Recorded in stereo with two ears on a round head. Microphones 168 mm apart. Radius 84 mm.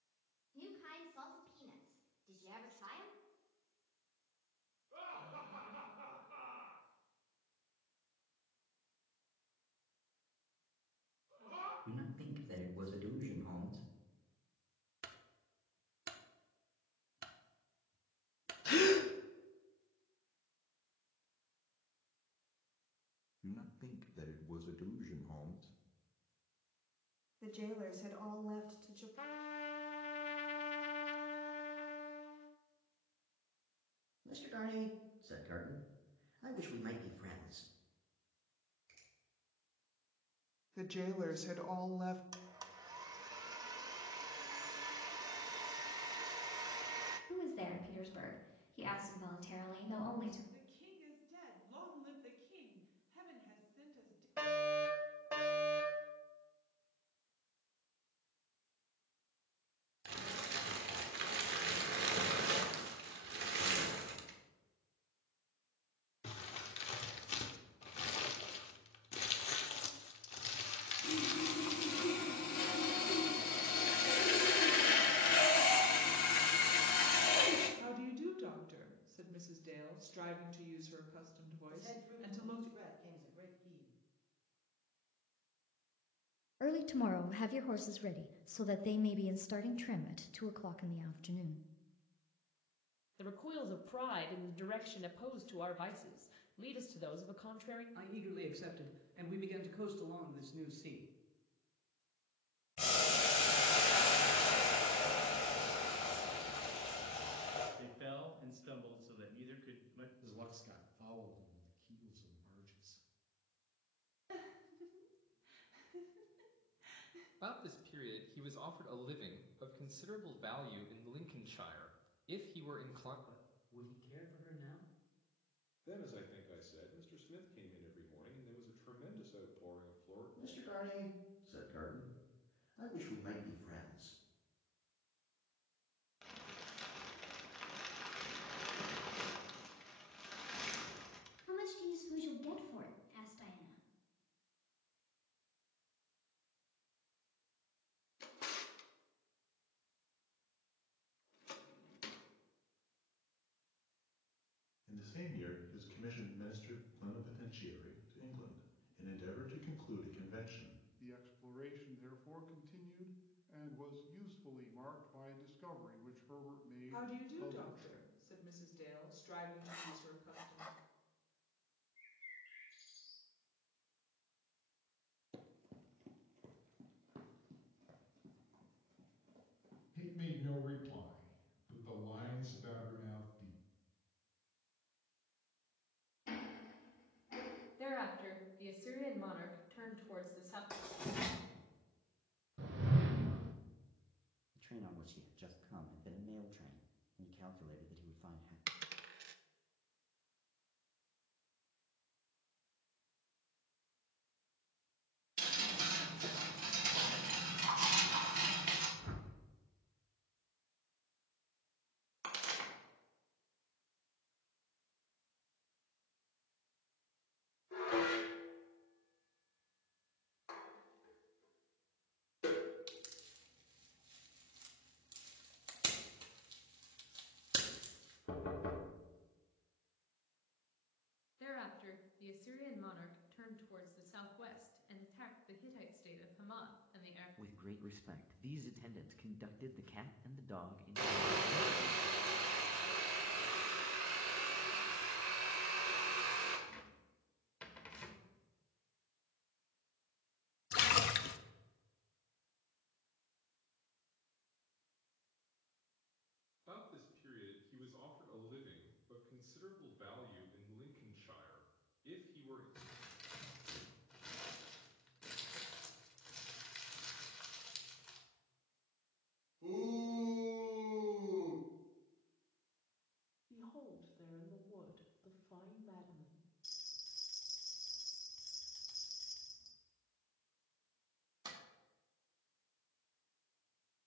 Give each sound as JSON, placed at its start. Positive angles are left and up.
{"t": 0.5, "sound": "a woman speaking", "side_deg": 15, "distance_m": 3.0}
{"t": 4.9, "sound": "laughter", "side_deg": -70, "distance_m": 3.5}
{"t": 11.8, "sound": "a man speaking", "side_deg": -85, "distance_m": 3.0}
{"t": 15.0, "sound": "a clunk", "side_deg": -55, "distance_m": 0.8}
{"t": 18.6, "sound": "a gasp", "side_deg": 55, "distance_m": 1.1}
{"t": 23.4, "sound": "a man speaking", "side_deg": 20, "distance_m": 0.8}
{"t": 27.4, "sound": "a woman speaking", "side_deg": -5, "distance_m": 1.9}
{"t": 29.2, "sound": "a trumpet", "side_deg": 35, "distance_m": 0.5}
{"t": 34.2, "sound": "a man speaking", "side_deg": -65, "distance_m": 1.3}
{"t": 38.9, "sound": "a finger snap", "side_deg": -65, "distance_m": 3.5}
{"t": 40.8, "sound": "a woman speaking", "side_deg": 0, "distance_m": 1.0}
{"t": 42.3, "sound": "a blender", "side_deg": -20, "distance_m": 0.6}
{"t": 47.3, "sound": "a woman speaking", "side_deg": 35, "distance_m": 2.0}
{"t": 50.5, "sound": "a woman speaking", "side_deg": -65, "distance_m": 2.5}
{"t": 54.4, "sound": "a fire alarm", "side_deg": -10, "distance_m": 1.6}
{"t": 60.0, "sound": "crumpling", "side_deg": -60, "distance_m": 1.4}
{"t": 66.2, "sound": "crumpling", "side_deg": 35, "distance_m": 1.0}
{"t": 71.0, "sound": "sawing", "side_deg": 50, "distance_m": 1.3}
{"t": 77.8, "sound": "a woman speaking", "side_deg": -45, "distance_m": 1.5}
{"t": 81.7, "sound": "a man speaking", "side_deg": -35, "distance_m": 4.0}
{"t": 86.6, "sound": "a woman speaking", "side_deg": 45, "distance_m": 0.6}
{"t": 93.2, "sound": "a woman speaking", "side_deg": 30, "distance_m": 0.7}
{"t": 98.0, "sound": "a man speaking", "side_deg": -55, "distance_m": 1.5}
{"t": 102.8, "sound": "boiling", "side_deg": 35, "distance_m": 4.0}
{"t": 107.8, "sound": "a man speaking", "side_deg": -65, "distance_m": 1.4}
{"t": 110.2, "sound": "a man speaking", "side_deg": -45, "distance_m": 1.4}
{"t": 114.3, "sound": "a giggle", "side_deg": -55, "distance_m": 1.6}
{"t": 117.4, "sound": "a man speaking", "side_deg": -25, "distance_m": 0.8}
{"t": 123.3, "sound": "a man speaking", "side_deg": 30, "distance_m": 2.5}
{"t": 125.9, "sound": "a man speaking", "side_deg": 35, "distance_m": 2.0}
{"t": 130.4, "sound": "a man speaking", "side_deg": 65, "distance_m": 2.0}
{"t": 136.2, "sound": "crumpling", "side_deg": 0, "distance_m": 1.3}
{"t": 141.5, "sound": "a woman speaking", "side_deg": 75, "distance_m": 3.0}
{"t": 148.2, "sound": "a drawer", "side_deg": 55, "distance_m": 0.8}
{"t": 154.9, "sound": "a man speaking", "side_deg": 85, "distance_m": 4.5}
{"t": 161.0, "sound": "a man speaking", "side_deg": 0, "distance_m": 1.6}
{"t": 166.9, "sound": "a woman speaking", "side_deg": 70, "distance_m": 4.0}
{"t": 169.6, "sound": "writing", "side_deg": 10, "distance_m": 0.8}
{"t": 172.0, "sound": "a bird", "side_deg": 35, "distance_m": 3.0}
{"t": 175.3, "sound": "running footsteps", "side_deg": -30, "distance_m": 1.1}
{"t": 179.9, "sound": "a man speaking", "side_deg": 45, "distance_m": 5.0}
{"t": 186.3, "sound": "ticking", "side_deg": 45, "distance_m": 1.1}
{"t": 187.8, "sound": "a woman speaking", "side_deg": 15, "distance_m": 3.0}
{"t": 190.7, "sound": "writing", "side_deg": 5, "distance_m": 3.0}
{"t": 192.6, "sound": "a whoosh", "side_deg": -65, "distance_m": 0.9}
{"t": 194.6, "sound": "a man speaking", "side_deg": -30, "distance_m": 0.8}
{"t": 198.7, "sound": "a dropped coin", "side_deg": -55, "distance_m": 0.6}
{"t": 205.4, "sound": "dripping", "side_deg": -45, "distance_m": 1.6}
{"t": 209.0, "sound": "a whoosh", "side_deg": -65, "distance_m": 1.3}
{"t": 212.2, "sound": "a pop", "side_deg": -80, "distance_m": 2.5}
{"t": 217.7, "sound": "dishes clattering", "side_deg": 60, "distance_m": 1.9}
{"t": 222.9, "sound": "a pop", "side_deg": -25, "distance_m": 1.1}
{"t": 228.3, "sound": "knocking", "side_deg": 75, "distance_m": 2.5}
{"t": 231.4, "sound": "a woman speaking", "side_deg": 70, "distance_m": 1.3}
{"t": 237.4, "sound": "a man speaking", "side_deg": -10, "distance_m": 0.7}
{"t": 241.0, "sound": "sawing", "side_deg": -85, "distance_m": 2.5}
{"t": 246.7, "sound": "a cupboard door", "side_deg": 5, "distance_m": 1.1}
{"t": 250.7, "sound": "a splash", "side_deg": 55, "distance_m": 0.7}
{"t": 256.7, "sound": "a man speaking", "side_deg": -20, "distance_m": 1.7}
{"t": 262.8, "sound": "crumpling", "side_deg": 5, "distance_m": 1.8}
{"t": 269.6, "sound": "a shout", "side_deg": -80, "distance_m": 4.5}
{"t": 273.5, "sound": "a woman speaking", "side_deg": 20, "distance_m": 2.0}
{"t": 276.6, "sound": "a bell", "side_deg": 0, "distance_m": 1.1}
{"t": 281.4, "sound": "a clap", "side_deg": -25, "distance_m": 1.8}